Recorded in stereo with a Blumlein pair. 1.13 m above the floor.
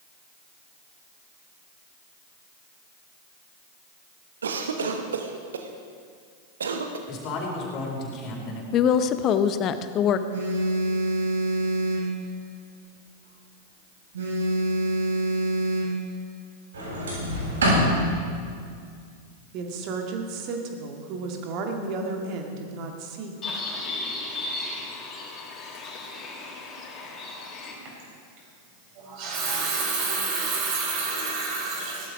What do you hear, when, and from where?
4.4 s a cough: 70° right, 1.3 m
7.1 s a man speaking: 35° left, 4.5 m
8.7 s a woman speaking: 35° left, 0.9 m
10.3 s a phone buzzing: 70° right, 6.5 m
16.7 s a sliding door: 70° right, 7.5 m
19.5 s a woman speaking: 40° right, 2 m
23.4 s a bird: 30° left, 4 m
27.9 s a running tap: 40° right, 4 m